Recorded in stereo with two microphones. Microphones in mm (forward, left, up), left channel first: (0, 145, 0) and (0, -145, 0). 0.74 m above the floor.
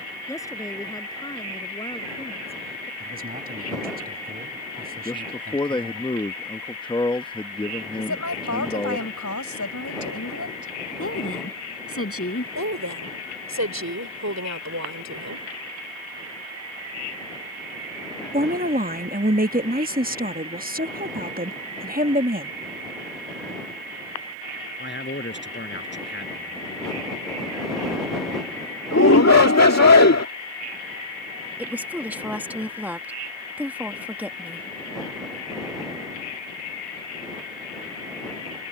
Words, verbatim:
Yesterday we had pie made of wild plants. It was not in the interest of good, efficient. Just before they had moved, Uncle Charles had given him ten dollars. Is it my fault if I am called suddenly to England? There then, said she. There then, said she, holding out the wine to him. Form in a line, and when they get nicely started, we'll circle about them and hem them in. I have orders to burn out your candle. Who goes this way? It was foolish for us to have loved, therefore forget me.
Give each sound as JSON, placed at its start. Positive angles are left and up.
{"t": 0.3, "sound": "a woman speaking", "side_deg": 10}
{"t": 3.0, "sound": "a man speaking", "side_deg": -30}
{"t": 5.0, "sound": "a man speaking", "side_deg": 15}
{"t": 8.0, "sound": "a woman speaking", "side_deg": 75}
{"t": 11.0, "sound": "a woman speaking", "side_deg": 50}
{"t": 12.6, "sound": "a woman speaking", "side_deg": -65}
{"t": 18.3, "sound": "a woman speaking", "side_deg": -30}
{"t": 24.8, "sound": "a man speaking", "side_deg": 40}
{"t": 28.9, "sound": "a shout", "side_deg": 60}
{"t": 31.6, "sound": "a woman speaking", "side_deg": -5}